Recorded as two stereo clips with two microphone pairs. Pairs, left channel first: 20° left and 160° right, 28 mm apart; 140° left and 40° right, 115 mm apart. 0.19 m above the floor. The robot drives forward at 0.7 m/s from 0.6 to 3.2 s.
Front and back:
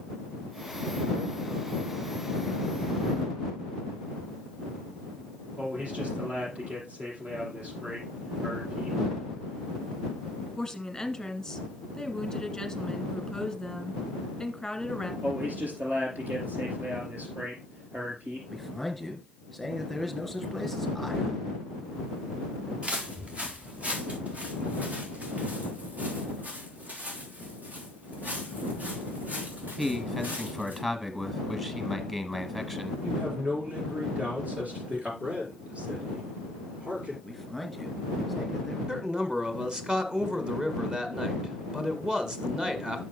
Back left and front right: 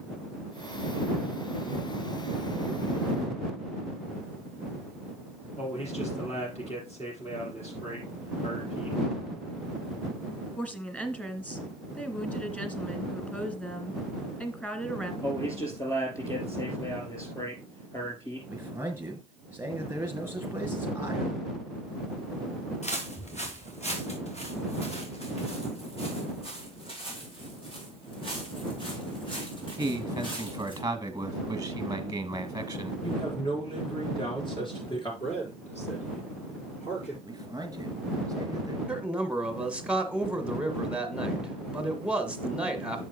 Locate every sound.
5.6 s a man speaking: 155° left, 5.5 m
10.6 s a woman speaking: 75° left, 1.4 m
15.2 s a man speaking: 160° right, 6 m
18.5 s a man speaking: 50° right, 1.6 m
22.8 s footsteps: 145° left, 2.5 m; by 30.8 s 175° right, 6 m
29.8 s a man speaking: 80° right, 1.3 m
33.0 s a woman speaking: 175° left, 4 m
35.2 s a man speaking: 155° left, 6.5 m
37.2 s a man speaking: 65° right, 1.5 m
38.9 s a man speaking: 115° right, 1.4 m